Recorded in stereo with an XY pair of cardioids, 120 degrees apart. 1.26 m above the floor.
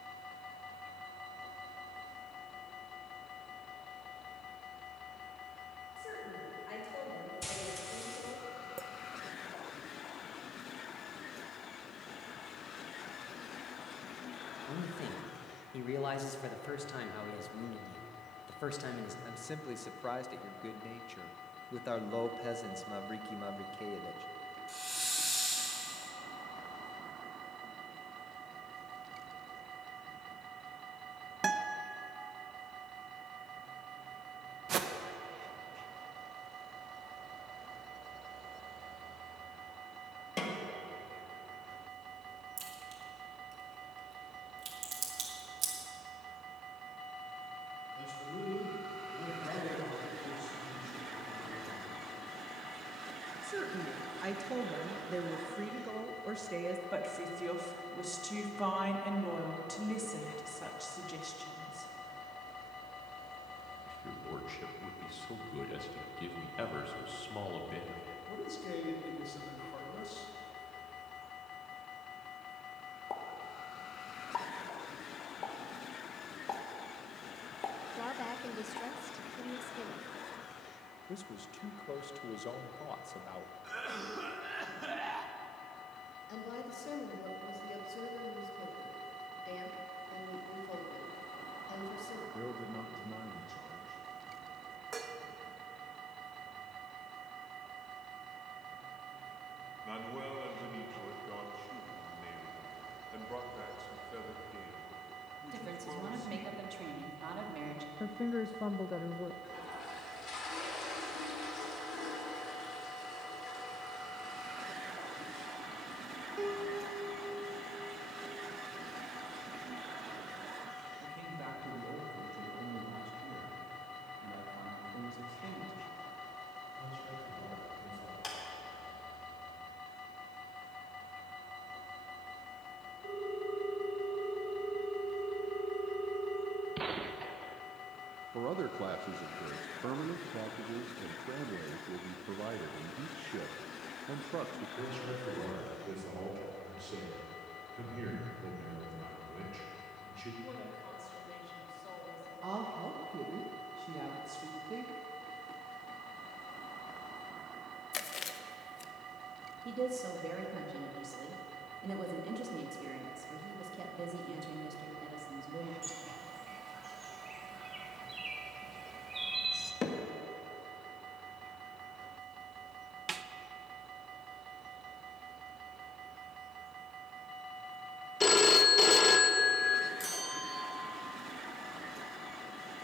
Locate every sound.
6.0 s a woman speaking: 65° left, 5 m
7.4 s frying: 15° left, 2.5 m
8.8 s a clink: 40° right, 0.5 m
14.7 s a man speaking: 65° left, 1.1 m
19.2 s a man speaking: 20° left, 0.8 m
24.7 s a hiss: straight ahead, 5.5 m
31.4 s a guitar: 25° right, 0.8 m
34.7 s a whoosh: 55° right, 1.0 m
40.4 s a snare drum: 30° left, 2 m
42.6 s a crack: 50° right, 2.5 m
48.0 s a man speaking: 45° left, 3 m
53.4 s a woman speaking: 25° right, 1.0 m
56.9 s a woman speaking: 5° right, 1.9 m
63.9 s a man speaking: 30° left, 1.6 m
68.3 s a man speaking: 65° left, 2.5 m
73.1 s a pop: 50° left, 1.4 m
78.0 s a woman speaking: 20° left, 0.8 m
81.1 s a man speaking: 50° left, 0.9 m
83.6 s a cough: 20° right, 1.4 m
86.3 s a woman speaking: 60° left, 2 m
92.3 s a man speaking: 5° left, 0.9 m
94.9 s dishes clattering: 30° right, 1.1 m
99.8 s a man speaking: 5° right, 2 m
105.5 s a woman speaking: 55° right, 2 m
108.0 s a woman speaking: 20° left, 0.6 m
109.4 s a toilet flushing: 55° left, 3 m
116.4 s a piano: 25° right, 1.9 m
121.0 s a man speaking: 70° right, 2.5 m
126.8 s a man speaking: 5° right, 5 m
128.2 s a clap: 25° left, 3.5 m
133.0 s a ringtone: 60° right, 1.7 m
136.8 s a gunshot: 30° right, 0.8 m
138.3 s a man speaking: 65° right, 0.6 m
144.8 s a man speaking: 50° right, 3.5 m
150.4 s a woman speaking: 40° left, 3.5 m
152.4 s a woman speaking: 35° right, 1.4 m
157.9 s chewing: 45° left, 0.8 m
159.7 s a woman speaking: 45° right, 2 m
165.8 s a bird: 20° right, 1.3 m
169.8 s hammering: 40° left, 1.5 m
173.1 s a snare drum: 30° right, 0.5 m
178.2 s a phone ringing: 20° left, 0.8 m
180.0 s a bell: 5° right, 0.9 m